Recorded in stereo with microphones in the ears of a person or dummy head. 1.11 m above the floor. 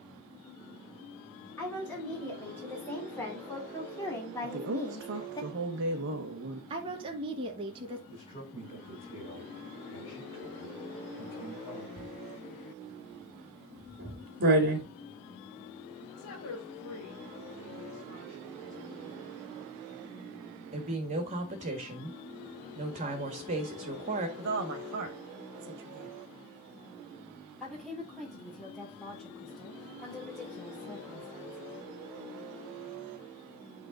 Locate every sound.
1.6 s a woman speaking: 5° left (ahead or behind), 4 m; by 5.4 s 20° left (ahead or behind), 1.2 m
4.4 s a woman speaking: 60° right (ahead or behind), 1.2 m
6.7 s a woman speaking: 30° right (ahead or behind), 1.1 m
8.1 s a man speaking: 25° left (ahead or behind), 5.5 m
12.0 s writing: 50° right (ahead or behind), 2.5 m
16.2 s a woman speaking: 65° left (ahead or behind), 2 m
20.7 s a woman speaking: 35° right (ahead or behind), 1.8 m
24.4 s a woman speaking: 65° right (ahead or behind), 1.6 m
27.6 s a woman speaking: 5° left (ahead or behind), 6.5 m